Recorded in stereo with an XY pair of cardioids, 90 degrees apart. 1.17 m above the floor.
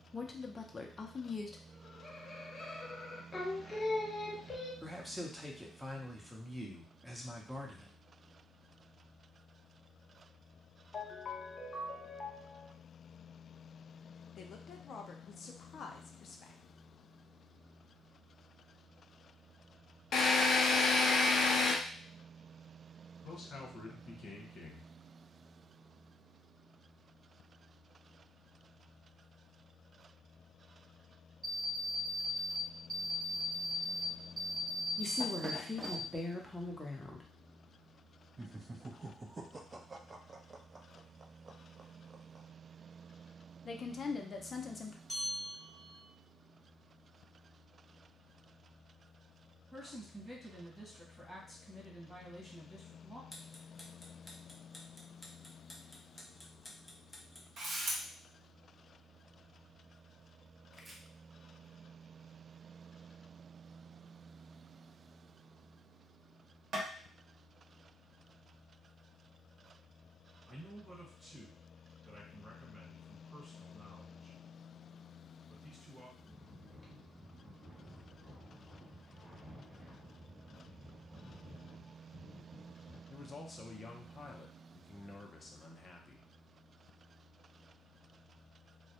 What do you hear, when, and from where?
0.1 s a woman speaking: 30° left, 0.5 m
1.7 s laughter: 40° left, 0.8 m
3.3 s singing: 20° left, 0.6 m
4.8 s a man speaking: 5° right, 0.7 m
10.9 s a ringtone: 45° left, 0.6 m
14.4 s a woman speaking: 55° left, 0.5 m
20.1 s a drill: 70° left, 0.6 m
23.2 s a man speaking: 50° left, 0.9 m
31.4 s an alarm clock: 30° right, 0.7 m
35.0 s a woman speaking: 15° left, 0.7 m
38.4 s laughter: 35° right, 0.5 m
43.6 s a woman speaking: 35° left, 0.5 m
45.1 s a bell: 5° right, 1.3 m
49.7 s a woman speaking: 10° right, 1.4 m
53.3 s ticking: 10° left, 0.7 m
57.6 s a camera shutter: 65° right, 1.0 m
60.7 s chopping: 20° right, 0.5 m
66.7 s tapping: 65° right, 0.9 m
70.5 s a man speaking: 15° right, 1.3 m
76.2 s snoring: straight ahead, 1.3 m
83.1 s a man speaking: 35° left, 0.5 m